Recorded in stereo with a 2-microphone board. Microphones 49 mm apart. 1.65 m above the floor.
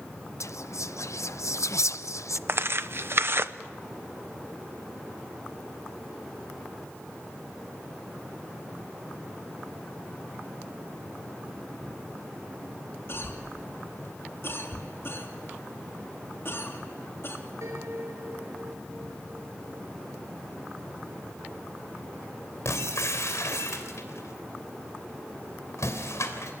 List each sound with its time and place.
0.4 s whispering: 80° left, 0.9 m
2.5 s tearing paper: 55° right (ahead or behind), 0.8 m
13.1 s a cough: 50° left (ahead or behind), 3 m
17.6 s a piano: 75° right (ahead or behind), 5.5 m
22.6 s breaking glass: 70° left (ahead or behind), 3.5 m